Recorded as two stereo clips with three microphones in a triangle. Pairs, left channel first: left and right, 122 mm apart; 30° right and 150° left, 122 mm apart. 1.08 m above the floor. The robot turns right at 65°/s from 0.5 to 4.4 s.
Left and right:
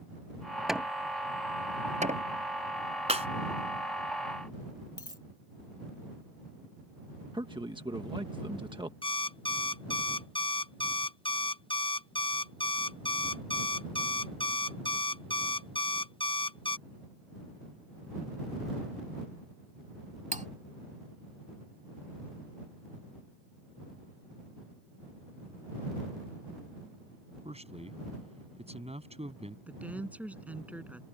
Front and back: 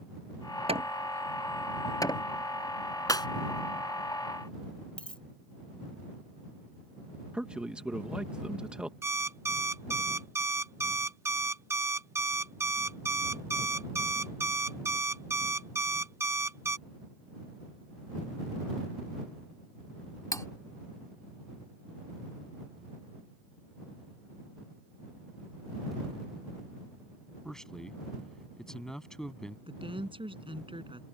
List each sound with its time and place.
0.7 s hammering: 175° right; by 2.2 s 75° right
3.1 s breaking glass: 90° right; by 3.3 s 75° right
5.0 s a dropped coin: 50° left
7.3 s a man speaking: 130° right
9.0 s an alarm clock: 90° left
20.3 s cutlery clinking: 90° right
27.4 s a man speaking: 115° right
29.7 s a woman speaking: 165° right